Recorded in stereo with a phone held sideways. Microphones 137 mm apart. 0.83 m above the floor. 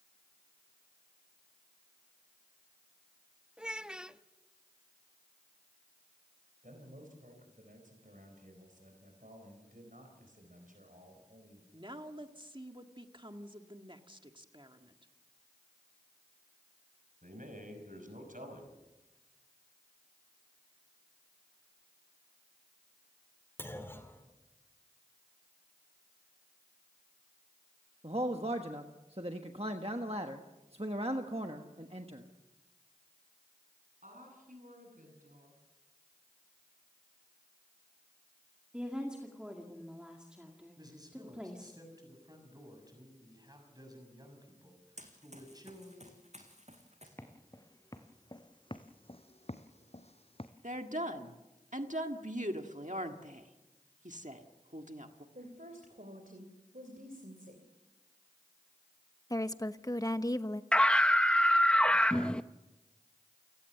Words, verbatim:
Then the most part of the Knights of the Round Table said that Balin did not disadventure all, only... Now let's see what becomes of the next experiment. They may, there's no telling. The hole was large enough so that he could climb down the ladder, swing around the corner, and enter. Ah, he were a good dog. The events recorded in the last chapter Missus took Phillips place. Stepped to the front door to meet the half-dozen young people who were chilling. They're done, and done beautifully, aren't they? He said, holding up. Their first quality was decency. There is both good and evil in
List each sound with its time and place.
3.6 s a child speaking: 5° right (ahead or behind), 0.8 m
6.6 s a man speaking: 80° right, 4.5 m
11.7 s a woman speaking: 35° right (ahead or behind), 1.7 m
17.2 s a man speaking: 80° right, 5.5 m
23.6 s a clunk: 15° left (ahead or behind), 2.5 m
28.0 s a man speaking: 45° right (ahead or behind), 1.3 m
34.0 s a woman speaking: 75° right (ahead or behind), 9 m
38.7 s a woman speaking: 5° right (ahead or behind), 2.5 m
40.8 s a man speaking: 30° right (ahead or behind), 6.5 m
45.0 s running footsteps: 60° right (ahead or behind), 3 m; by 47.1 s 55° right (ahead or behind), 4.5 m
47.2 s footsteps: 20° left (ahead or behind), 3 m; by 50.5 s 40° left (ahead or behind), 1.5 m
50.6 s a woman speaking: 65° right (ahead or behind), 1.7 m
55.4 s a woman speaking: 80° right, 3 m
59.3 s a woman speaking: 25° left (ahead or behind), 0.9 m
60.7 s a scream: 10° left (ahead or behind), 0.6 m